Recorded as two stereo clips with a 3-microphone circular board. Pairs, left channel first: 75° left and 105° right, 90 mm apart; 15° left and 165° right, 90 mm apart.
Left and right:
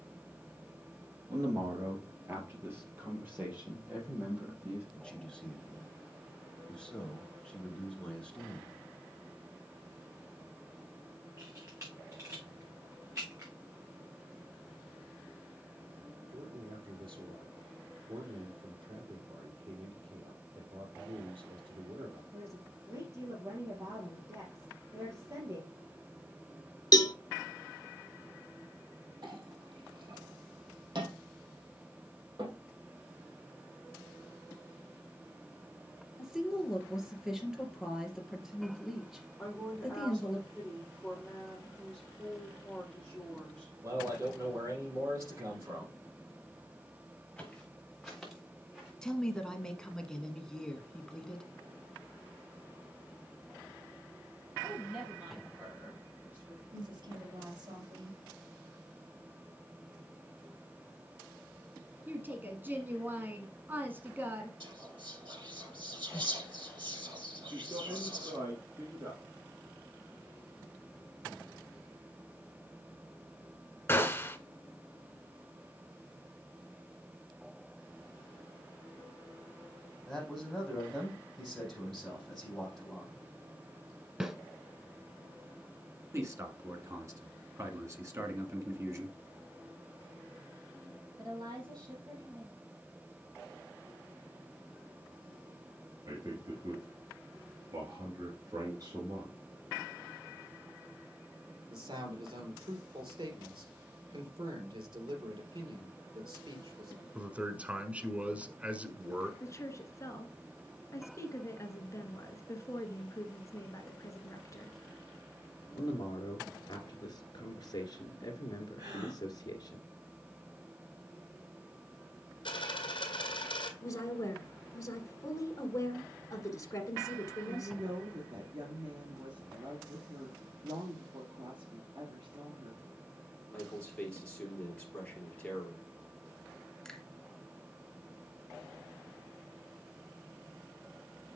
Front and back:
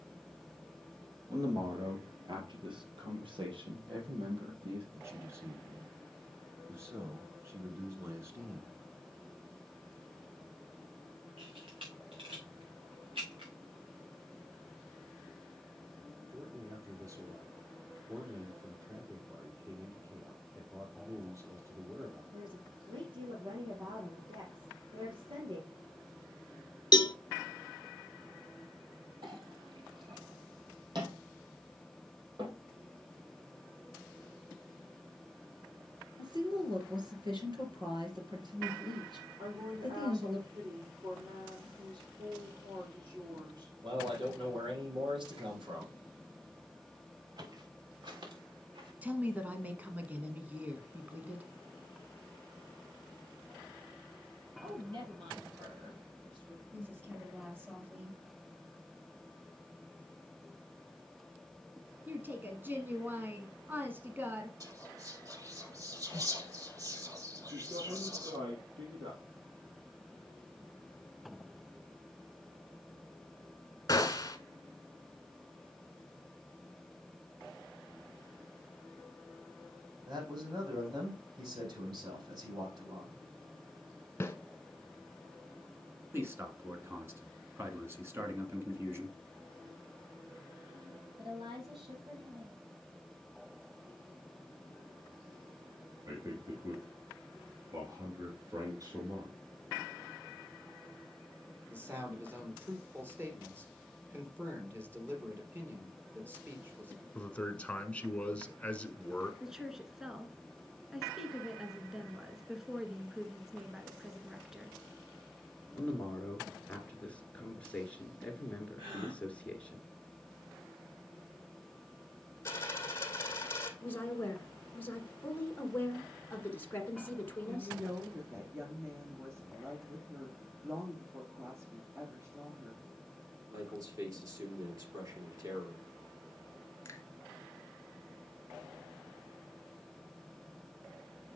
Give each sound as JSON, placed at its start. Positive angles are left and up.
{"t": 1.3, "sound": "a man speaking", "azimuth_deg": -130, "distance_m": 2.0}
{"t": 4.9, "sound": "a man speaking", "azimuth_deg": 150, "distance_m": 1.5}
{"t": 11.4, "sound": "a camera shutter", "azimuth_deg": -160, "distance_m": 3.5}
{"t": 16.3, "sound": "a man speaking", "azimuth_deg": -115, "distance_m": 3.5}
{"t": 22.3, "sound": "a woman speaking", "azimuth_deg": -155, "distance_m": 3.0}
{"t": 26.9, "sound": "a cowbell", "azimuth_deg": 40, "distance_m": 0.6}
{"t": 29.2, "sound": "a clink", "azimuth_deg": -135, "distance_m": 3.0}
{"t": 36.2, "sound": "a woman speaking", "azimuth_deg": 175, "distance_m": 3.0}
{"t": 39.4, "sound": "a woman speaking", "azimuth_deg": 165, "distance_m": 5.0}
{"t": 43.8, "sound": "a man speaking", "azimuth_deg": -160, "distance_m": 5.0}
{"t": 47.4, "sound": "footsteps", "azimuth_deg": 155, "distance_m": 4.5}
{"t": 49.0, "sound": "a woman speaking", "azimuth_deg": 150, "distance_m": 1.2}
{"t": 54.6, "sound": "a woman speaking", "azimuth_deg": 180, "distance_m": 4.0}
{"t": 56.7, "sound": "a woman speaking", "azimuth_deg": -95, "distance_m": 3.5}
{"t": 62.1, "sound": "a woman speaking", "azimuth_deg": -135, "distance_m": 1.2}
{"t": 64.6, "sound": "whispering", "azimuth_deg": -120, "distance_m": 4.0}
{"t": 67.4, "sound": "a man speaking", "azimuth_deg": -160, "distance_m": 5.5}
{"t": 73.9, "sound": "a gunshot", "azimuth_deg": 25, "distance_m": 1.0}
{"t": 80.1, "sound": "a man speaking", "azimuth_deg": 165, "distance_m": 5.5}
{"t": 84.2, "sound": "a snare drum", "azimuth_deg": -30, "distance_m": 1.2}
{"t": 86.1, "sound": "a man speaking", "azimuth_deg": -125, "distance_m": 1.9}
{"t": 91.2, "sound": "a woman speaking", "azimuth_deg": -145, "distance_m": 5.0}
{"t": 96.0, "sound": "a man speaking", "azimuth_deg": -135, "distance_m": 2.5}
{"t": 101.7, "sound": "a man speaking", "azimuth_deg": -105, "distance_m": 3.0}
{"t": 107.2, "sound": "a man speaking", "azimuth_deg": -45, "distance_m": 1.2}
{"t": 109.4, "sound": "a woman speaking", "azimuth_deg": 110, "distance_m": 1.4}
{"t": 115.8, "sound": "a man speaking", "azimuth_deg": 90, "distance_m": 1.8}
{"t": 118.8, "sound": "a gasp", "azimuth_deg": -150, "distance_m": 5.0}
{"t": 122.5, "sound": "a dropped coin", "azimuth_deg": 70, "distance_m": 1.6}
{"t": 123.8, "sound": "a woman speaking", "azimuth_deg": 70, "distance_m": 1.5}
{"t": 127.5, "sound": "a woman speaking", "azimuth_deg": -110, "distance_m": 1.9}
{"t": 133.5, "sound": "a man speaking", "azimuth_deg": 150, "distance_m": 3.0}
{"t": 136.8, "sound": "a finger snap", "azimuth_deg": -5, "distance_m": 1.2}